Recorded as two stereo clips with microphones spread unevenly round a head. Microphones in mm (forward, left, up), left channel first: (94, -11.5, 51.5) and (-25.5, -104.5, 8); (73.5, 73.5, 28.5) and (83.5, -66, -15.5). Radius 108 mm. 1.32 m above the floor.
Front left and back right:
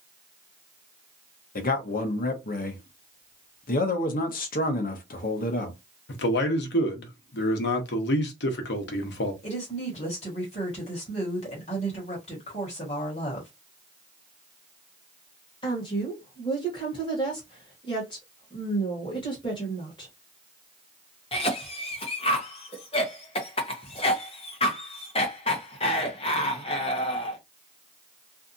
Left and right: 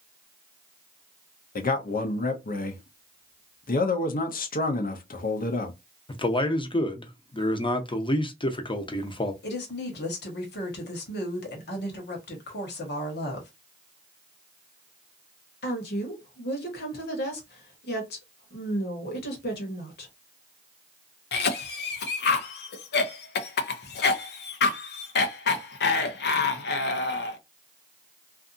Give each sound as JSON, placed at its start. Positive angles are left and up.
{"t": 1.6, "sound": "a man speaking", "azimuth_deg": 75, "distance_m": 0.7}
{"t": 6.1, "sound": "a man speaking", "azimuth_deg": 35, "distance_m": 0.8}
{"t": 9.4, "sound": "a woman speaking", "azimuth_deg": 100, "distance_m": 1.3}
{"t": 15.6, "sound": "a woman speaking", "azimuth_deg": 105, "distance_m": 1.1}
{"t": 21.3, "sound": "a cough", "azimuth_deg": 105, "distance_m": 0.7}